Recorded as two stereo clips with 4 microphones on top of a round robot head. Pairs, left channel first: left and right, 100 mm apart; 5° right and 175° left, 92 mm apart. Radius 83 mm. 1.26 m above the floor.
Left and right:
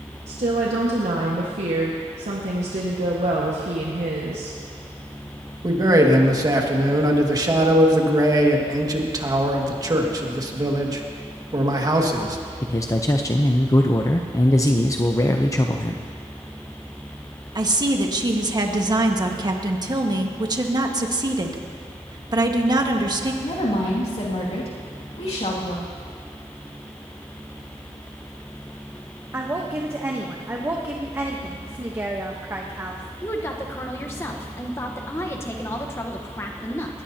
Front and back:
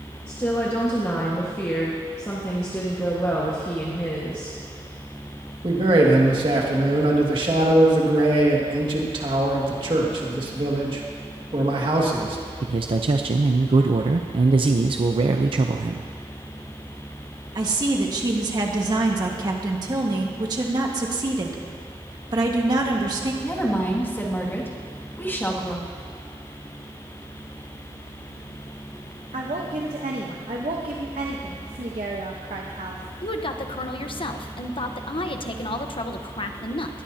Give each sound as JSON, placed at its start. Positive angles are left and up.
{"t": 0.3, "sound": "a woman speaking", "azimuth_deg": -70, "distance_m": 1.6}
{"t": 5.6, "sound": "a man speaking", "azimuth_deg": -140, "distance_m": 2.0}
{"t": 12.6, "sound": "a man speaking", "azimuth_deg": 150, "distance_m": 0.7}
{"t": 17.6, "sound": "a woman speaking", "azimuth_deg": -135, "distance_m": 1.7}
{"t": 23.4, "sound": "a woman speaking", "azimuth_deg": 65, "distance_m": 2.5}
{"t": 29.3, "sound": "a woman speaking", "azimuth_deg": -155, "distance_m": 1.1}
{"t": 33.2, "sound": "a woman speaking", "azimuth_deg": 20, "distance_m": 1.1}